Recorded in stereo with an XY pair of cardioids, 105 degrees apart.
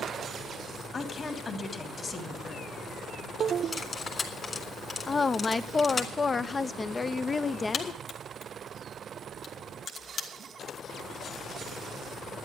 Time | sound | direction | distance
0.9 | a woman speaking | 40° left | 2.5 m
3.7 | cutlery clinking | 30° left | 2.5 m
5.1 | a woman speaking | 30° left | 0.6 m
7.7 | a crack | 60° left | 1.9 m